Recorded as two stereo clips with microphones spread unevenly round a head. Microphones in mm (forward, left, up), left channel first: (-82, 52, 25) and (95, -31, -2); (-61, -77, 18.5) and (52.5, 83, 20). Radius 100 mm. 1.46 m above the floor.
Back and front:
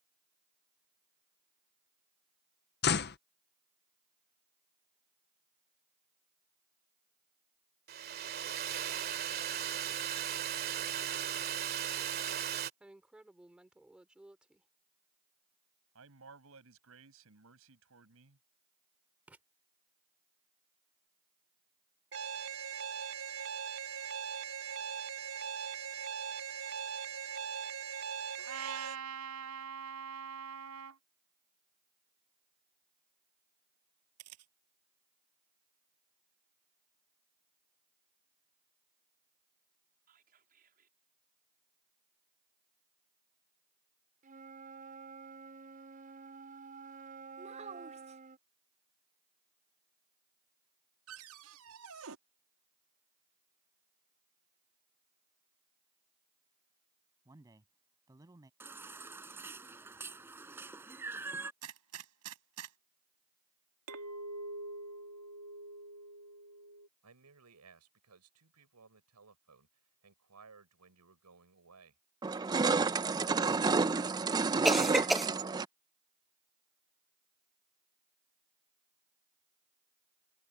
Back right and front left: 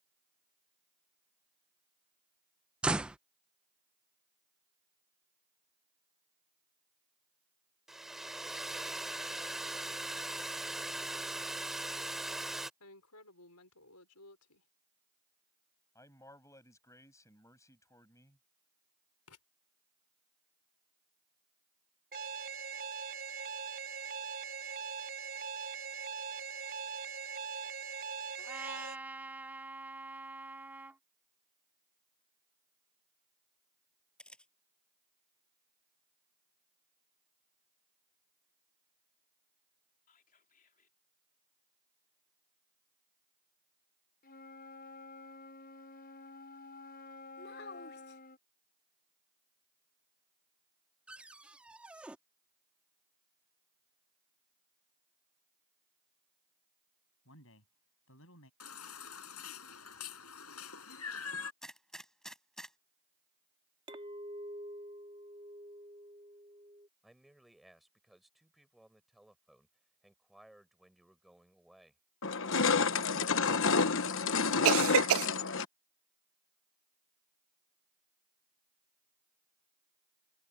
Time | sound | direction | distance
2.8 | a door slam | 140° left | ?
7.9 | a hair dryer | 30° right | ?
12.8 | a woman speaking | 115° right | ?
15.9 | a man speaking | 50° right | ?
19.3 | writing | 110° right | ?
22.1 | an alarm | 5° left | ?
28.4 | a trumpet | 30° right | ?
34.2 | a camera shutter | 40° right | ?
40.1 | whispering | 75° right | ?
44.2 | a flute | 80° right | ?
47.4 | a child speaking | 85° right | ?
51.1 | a cupboard door | 30° right | ?
57.2 | a man speaking | 100° right | ?
58.6 | a baby crying | 105° right | ?
61.6 | a gunshot | 40° right | ?
63.9 | a clink | 15° right | ?
67.0 | a man speaking | 35° right | ?
72.2 | crushing | 100° right | ?
74.7 | a cough | 65° left | ?